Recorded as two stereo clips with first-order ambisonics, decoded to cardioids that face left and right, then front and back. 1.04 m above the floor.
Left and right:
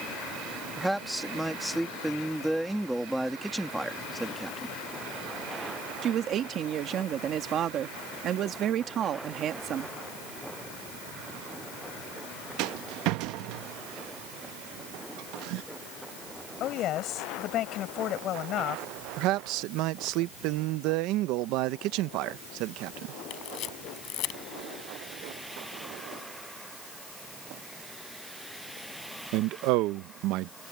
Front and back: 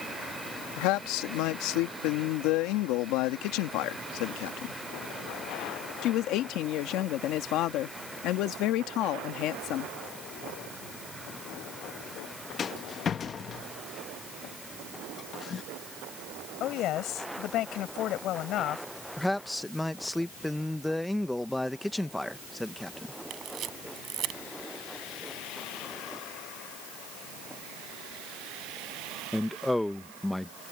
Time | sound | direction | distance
0.8 | a man speaking | straight ahead | ?
6.0 | a woman speaking | 35° right | ?
12.6 | a rattle | 65° right | ?
16.6 | a woman speaking | 45° left | ?
19.2 | a man speaking | 85° right | ?
23.3 | a camera shutter | 130° left | ?
29.3 | a man speaking | 85° right | ?